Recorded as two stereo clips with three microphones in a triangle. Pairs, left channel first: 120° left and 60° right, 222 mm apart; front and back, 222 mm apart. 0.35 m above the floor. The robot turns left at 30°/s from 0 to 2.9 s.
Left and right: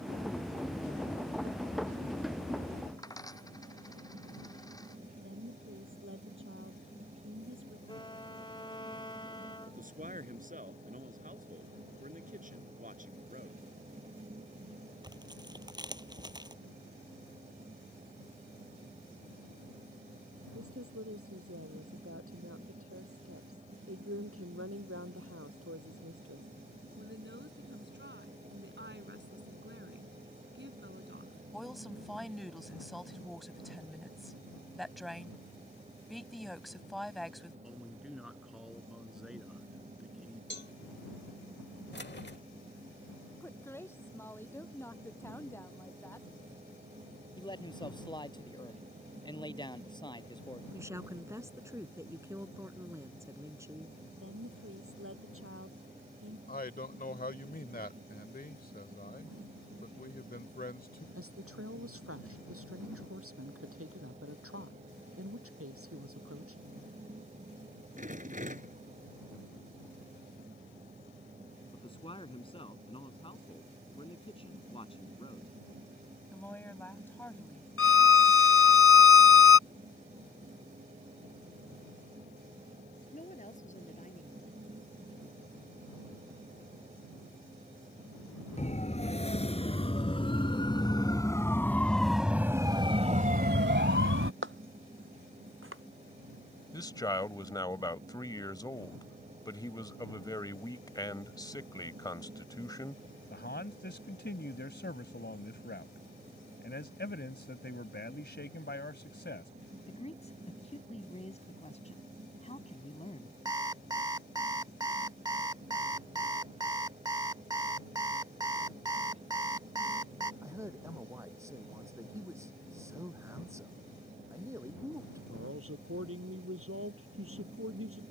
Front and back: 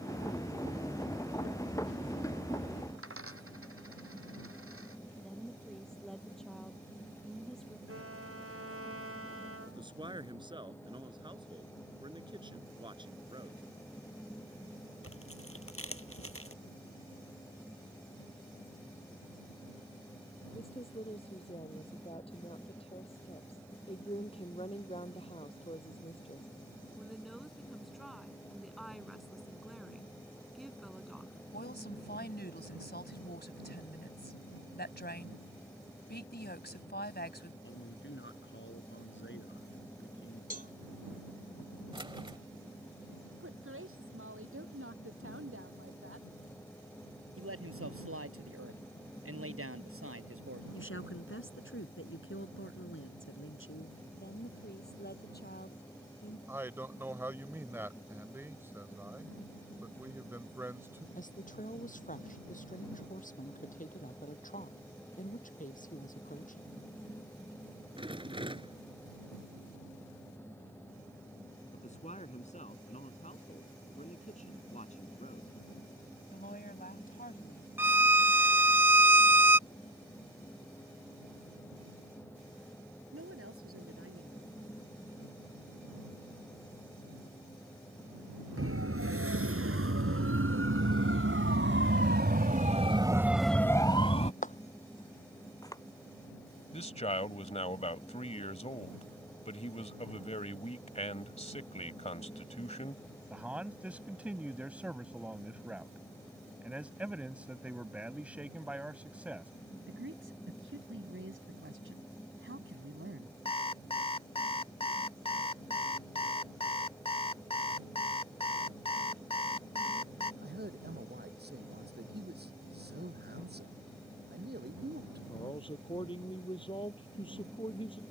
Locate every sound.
3.0 s a dropped coin: 165° right
5.2 s a woman speaking: 90° right
7.9 s a violin: 170° right
9.7 s a man speaking: 110° right
15.0 s tearing paper: 10° left
20.6 s a woman speaking: 65° right
27.0 s a woman speaking: 90° right
31.5 s a woman speaking: 30° left
37.6 s a man speaking: 30° left
40.5 s a cowbell: 140° left
41.9 s keys jangling: 120° left
43.4 s a woman speaking: 160° right
47.4 s a man speaking: 170° right
50.7 s a woman speaking: 15° left
54.2 s a woman speaking: 45° right
56.5 s a man speaking: 105° left
61.1 s a woman speaking: 55° right
68.0 s a rattle: 115° right
71.7 s a man speaking: 55° left
76.3 s a woman speaking: 40° left
77.8 s a violin: 100° left
83.1 s a woman speaking: 175° left
88.6 s a siren: straight behind; by 94.3 s 55° right
94.4 s footsteps: 50° right; by 95.8 s 75° right
96.7 s a man speaking: 50° left
103.3 s a man speaking: 95° left
109.9 s a man speaking: 175° left
113.5 s an alarm clock: 10° right
120.4 s a man speaking: 135° right
125.3 s a man speaking: 70° right